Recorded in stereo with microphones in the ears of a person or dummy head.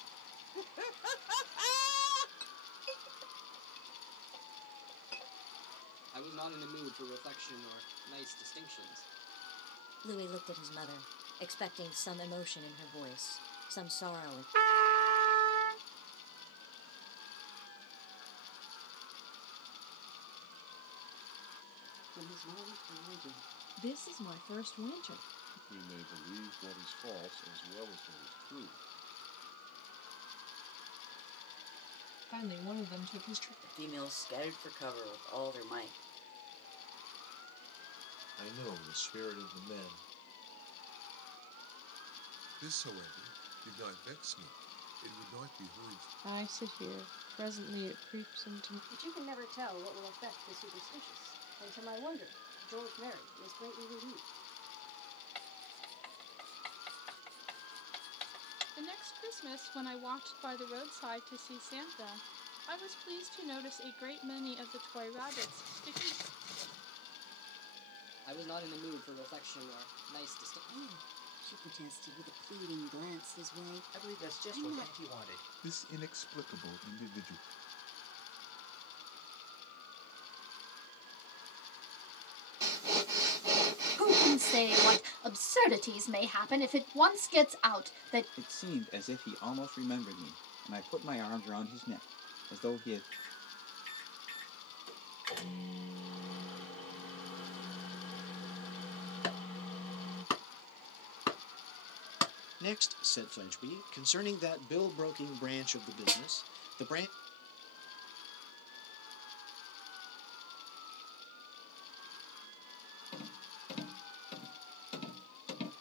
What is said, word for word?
I was not in the mood for reflection or nice distinctions. Louis looked at his mother, expecting some emotion in her voice, some sorrow. This is my first winter. We may believe what is false as well as what is true. Finally, one of them took his trick. The females scattered for cover with all their might. I know the spirit of the men. This, however, did not vex me. It would not be heard. I sit here. Presently it creeps into me. But you can never tell what will affect the superstitious. And to my wonder, George Merry is greatly relieved. The next Christmas, when I walked by the roadside to see Santa, I was pleased to notice a great many of the toy rabbits sticking. I was not in the mood for reflection or nice distinction. Oh, she protested with a pleading glance this way. I believe that's just what Auntie wanted. This inexplicable individual. Say what absurdities may happen if it once gets out that... It seemed as if he almost remembered me, and I put my arms around his neck, as though he had... Next, said Flenchby, concerning that bill-broking branch of the business, the branch...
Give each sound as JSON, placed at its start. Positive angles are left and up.
{"t": 0.6, "sound": "laughter", "side_deg": 30, "distance_m": 0.7}
{"t": 2.4, "sound": "a clink", "side_deg": 10, "distance_m": 1.2}
{"t": 6.1, "sound": "a man speaking", "side_deg": -5, "distance_m": 1.2}
{"t": 10.0, "sound": "a woman speaking", "side_deg": 30, "distance_m": 0.8}
{"t": 14.5, "sound": "a trumpet", "side_deg": -50, "distance_m": 0.6}
{"t": 22.1, "sound": "a woman speaking", "side_deg": 0, "distance_m": 1.3}
{"t": 23.8, "sound": "a woman speaking", "side_deg": 45, "distance_m": 0.5}
{"t": 25.7, "sound": "a man speaking", "side_deg": 5, "distance_m": 0.8}
{"t": 32.3, "sound": "a woman speaking", "side_deg": 15, "distance_m": 1.6}
{"t": 33.6, "sound": "a man speaking", "side_deg": 15, "distance_m": 1.4}
{"t": 38.4, "sound": "a man speaking", "side_deg": 30, "distance_m": 1.1}
{"t": 42.6, "sound": "a man speaking", "side_deg": -60, "distance_m": 0.6}
{"t": 46.2, "sound": "a woman speaking", "side_deg": -20, "distance_m": 0.5}
{"t": 48.9, "sound": "a woman speaking", "side_deg": -15, "distance_m": 0.9}
{"t": 55.4, "sound": "writing", "side_deg": 5, "distance_m": 1.7}
{"t": 58.8, "sound": "a woman speaking", "side_deg": -5, "distance_m": 0.9}
{"t": 65.2, "sound": "scissors", "side_deg": 55, "distance_m": 1.1}
{"t": 68.2, "sound": "a man speaking", "side_deg": 15, "distance_m": 1.0}
{"t": 70.7, "sound": "a woman speaking", "side_deg": -45, "distance_m": 1.2}
{"t": 73.9, "sound": "a man speaking", "side_deg": 10, "distance_m": 0.9}
{"t": 75.6, "sound": "a man speaking", "side_deg": 60, "distance_m": 0.5}
{"t": 82.6, "sound": "breathing", "side_deg": -15, "distance_m": 1.0}
{"t": 84.0, "sound": "a woman speaking", "side_deg": -5, "distance_m": 1.4}
{"t": 88.4, "sound": "a man speaking", "side_deg": 30, "distance_m": 0.6}
{"t": 93.1, "sound": "a microwave", "side_deg": 5, "distance_m": 1.7}
{"t": 99.2, "sound": "chopping", "side_deg": 15, "distance_m": 1.8}
{"t": 102.6, "sound": "a man speaking", "side_deg": 70, "distance_m": 0.7}
{"t": 106.1, "sound": "a snare drum", "side_deg": -5, "distance_m": 1.1}
{"t": 113.1, "sound": "a rattle", "side_deg": 30, "distance_m": 1.0}